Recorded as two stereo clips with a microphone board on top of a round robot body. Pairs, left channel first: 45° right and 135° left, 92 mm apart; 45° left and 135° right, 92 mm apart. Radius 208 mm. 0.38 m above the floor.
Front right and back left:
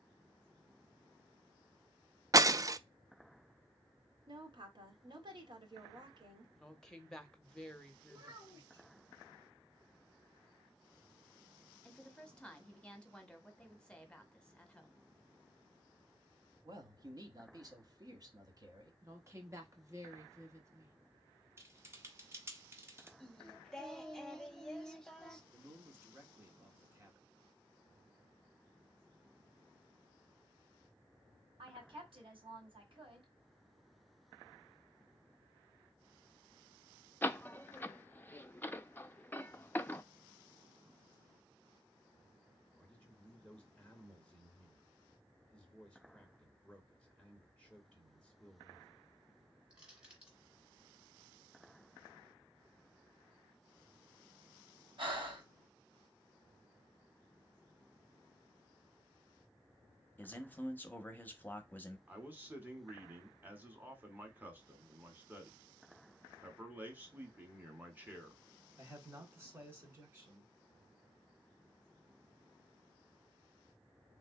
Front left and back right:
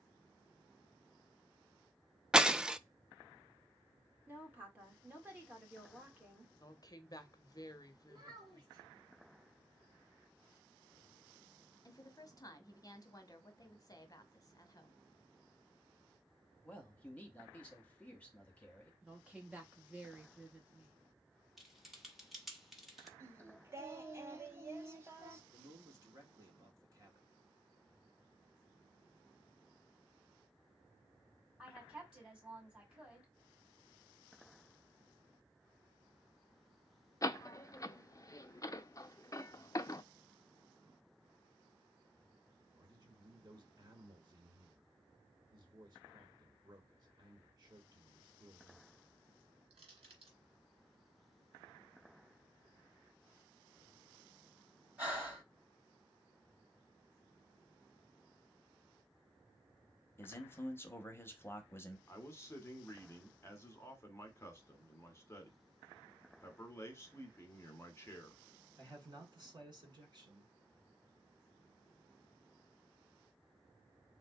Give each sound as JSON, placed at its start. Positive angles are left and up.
{"t": 2.3, "sound": "breaking glass", "azimuth_deg": 150, "distance_m": 0.5}
{"t": 4.3, "sound": "a woman speaking", "azimuth_deg": 155, "distance_m": 1.8}
{"t": 6.5, "sound": "a woman speaking", "azimuth_deg": 35, "distance_m": 1.0}
{"t": 8.1, "sound": "a child speaking", "azimuth_deg": -175, "distance_m": 2.5}
{"t": 11.8, "sound": "a woman speaking", "azimuth_deg": 30, "distance_m": 1.2}
{"t": 16.6, "sound": "a man speaking", "azimuth_deg": 115, "distance_m": 1.4}
{"t": 19.0, "sound": "a woman speaking", "azimuth_deg": 160, "distance_m": 1.5}
{"t": 21.6, "sound": "typing on a keyboard", "azimuth_deg": 135, "distance_m": 1.3}
{"t": 23.2, "sound": "singing", "azimuth_deg": -125, "distance_m": 1.0}
{"t": 25.5, "sound": "a man speaking", "azimuth_deg": -175, "distance_m": 1.6}
{"t": 31.6, "sound": "a woman speaking", "azimuth_deg": 150, "distance_m": 2.5}
{"t": 37.2, "sound": "a door slam", "azimuth_deg": 15, "distance_m": 0.6}
{"t": 42.7, "sound": "a man speaking", "azimuth_deg": -125, "distance_m": 1.3}
{"t": 49.7, "sound": "crushing", "azimuth_deg": -145, "distance_m": 1.2}
{"t": 55.0, "sound": "breathing", "azimuth_deg": 155, "distance_m": 2.5}
{"t": 60.2, "sound": "a man speaking", "azimuth_deg": 5, "distance_m": 1.1}
{"t": 62.1, "sound": "a man speaking", "azimuth_deg": 80, "distance_m": 1.5}
{"t": 68.8, "sound": "a man speaking", "azimuth_deg": -170, "distance_m": 2.0}